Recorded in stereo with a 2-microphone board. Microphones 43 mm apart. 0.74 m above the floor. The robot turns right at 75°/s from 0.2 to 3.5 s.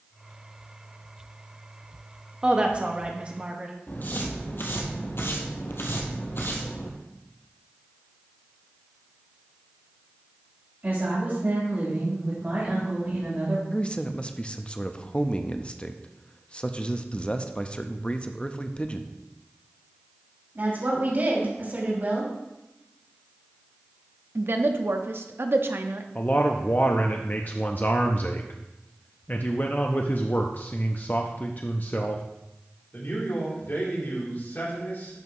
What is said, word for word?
Oh, that's all right, Miss Margaret. As I was then living with my uncle in another Mary said it must be some sort of homing instinct, such as is possessed by certain breeds of earthly pigeon. A lot of water in it makes one's arms ache. And he went on with his work, singing softly to himself. The New York Daily News Satirists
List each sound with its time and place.
2.4 s a woman speaking: 20° right (ahead or behind), 1.0 m
3.9 s footsteps: 45° left (ahead or behind), 1.5 m; by 6.9 s 50° left (ahead or behind), 1.7 m
10.8 s a woman speaking: 45° right (ahead or behind), 3.5 m
13.7 s a man speaking: 25° left (ahead or behind), 0.5 m
20.6 s a woman speaking: 45° right (ahead or behind), 3 m
24.4 s a woman speaking: 60° right (ahead or behind), 0.8 m
26.1 s a man speaking: 40° left (ahead or behind), 0.5 m
32.9 s a man speaking: 55° left (ahead or behind), 2.5 m